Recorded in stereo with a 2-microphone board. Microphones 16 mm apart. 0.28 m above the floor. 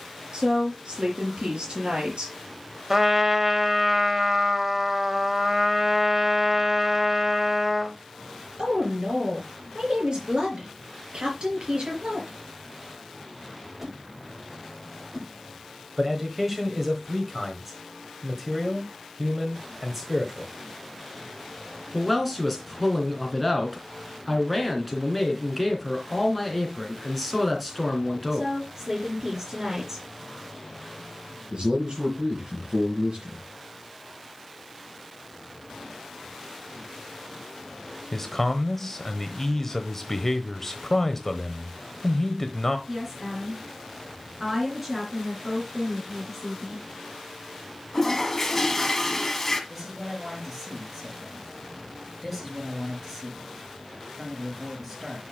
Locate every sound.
0.3 s a woman speaking: 65° right (ahead or behind), 5.5 m
2.9 s a trumpet: 20° right (ahead or behind), 1.2 m
8.6 s a woman speaking: 65° right (ahead or behind), 4.5 m
13.8 s a whoosh: 20° right (ahead or behind), 1.4 m
16.0 s a man speaking: 15° right (ahead or behind), 1.4 m
21.9 s a man speaking: 5° right (ahead or behind), 3 m
28.3 s a woman speaking: 25° right (ahead or behind), 5 m
31.5 s a man speaking: 70° right (ahead or behind), 4 m
38.1 s a man speaking: 20° left (ahead or behind), 1.1 m
42.9 s a woman speaking: 5° right (ahead or behind), 3 m
47.9 s a toilet flushing: 15° left (ahead or behind), 1.6 m
49.7 s a man speaking: 15° right (ahead or behind), 5.5 m